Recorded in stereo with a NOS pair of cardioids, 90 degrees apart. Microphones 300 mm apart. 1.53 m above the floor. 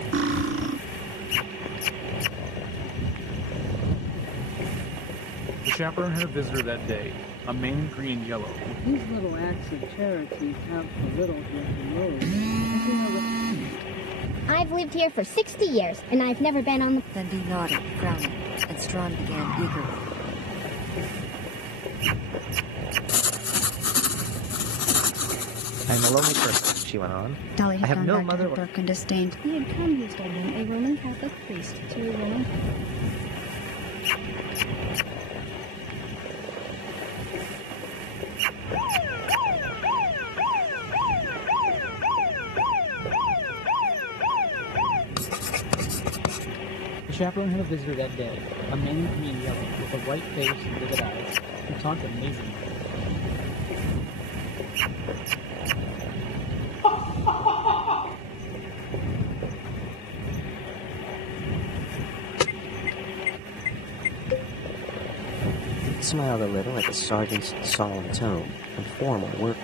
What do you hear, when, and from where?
0.1 s cutlery clinking: 45° right
5.7 s a man speaking: 10° right
8.8 s a man speaking: 50° left
12.2 s a phone buzzing: 30° right
14.5 s a woman speaking: 25° left
17.1 s a woman speaking: 5° right
19.3 s a whoosh: 70° left
23.1 s writing: 60° left
25.9 s a man speaking: 70° right
27.6 s a woman speaking: 50° left
29.4 s a woman speaking: 25° right
38.7 s an alarm: 65° left
45.2 s writing: 65° left
47.1 s a man speaking: 20° left
56.8 s laughter: 20° left
62.4 s an alarm: 60° left
64.3 s a cowbell: 40° left
65.9 s a man speaking: 15° left